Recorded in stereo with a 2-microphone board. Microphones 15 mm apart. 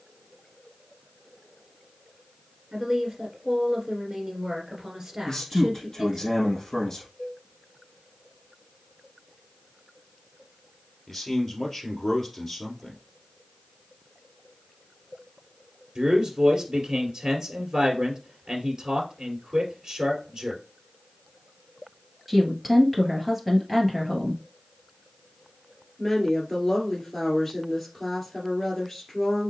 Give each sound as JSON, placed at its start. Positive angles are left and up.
{"t": 2.7, "sound": "a woman speaking", "side_deg": -30, "distance_m": 1.6}
{"t": 5.3, "sound": "a man speaking", "side_deg": 45, "distance_m": 3.5}
{"t": 7.2, "sound": "a cowbell", "side_deg": 35, "distance_m": 2.5}
{"t": 11.1, "sound": "a man speaking", "side_deg": 15, "distance_m": 2.0}
{"t": 15.9, "sound": "a man speaking", "side_deg": -40, "distance_m": 2.0}
{"t": 22.3, "sound": "a woman speaking", "side_deg": -10, "distance_m": 1.7}
{"t": 26.0, "sound": "a woman speaking", "side_deg": 15, "distance_m": 2.0}